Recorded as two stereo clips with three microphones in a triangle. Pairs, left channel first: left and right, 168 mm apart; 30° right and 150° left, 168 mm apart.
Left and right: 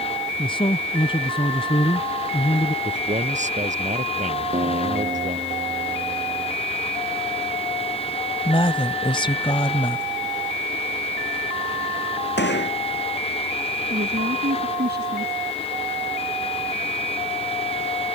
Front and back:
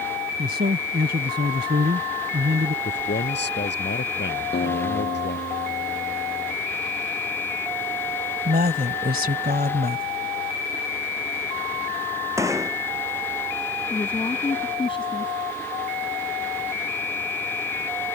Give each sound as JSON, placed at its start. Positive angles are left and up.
{"t": 0.4, "sound": "a man speaking", "azimuth_deg": 145}
{"t": 2.9, "sound": "a man speaking", "azimuth_deg": -45}
{"t": 4.5, "sound": "a guitar", "azimuth_deg": -45}
{"t": 8.4, "sound": "a woman speaking", "azimuth_deg": 145}
{"t": 12.4, "sound": "a gunshot", "azimuth_deg": 75}
{"t": 13.9, "sound": "a woman speaking", "azimuth_deg": -90}